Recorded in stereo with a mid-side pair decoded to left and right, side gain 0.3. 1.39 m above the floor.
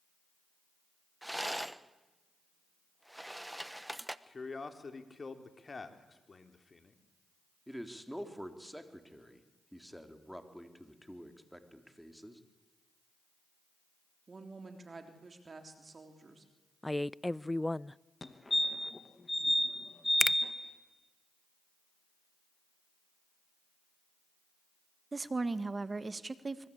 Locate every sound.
1.2 s a rattle: 10° right, 1.1 m
4.3 s a man speaking: 35° left, 3.5 m
7.7 s a man speaking: 5° right, 3.5 m
14.3 s a woman speaking: 45° right, 3.5 m
16.8 s a woman speaking: 10° left, 0.5 m
18.2 s a fire alarm: 25° left, 2.5 m
20.2 s a finger snap: 5° right, 0.7 m
25.1 s a woman speaking: 35° right, 1.6 m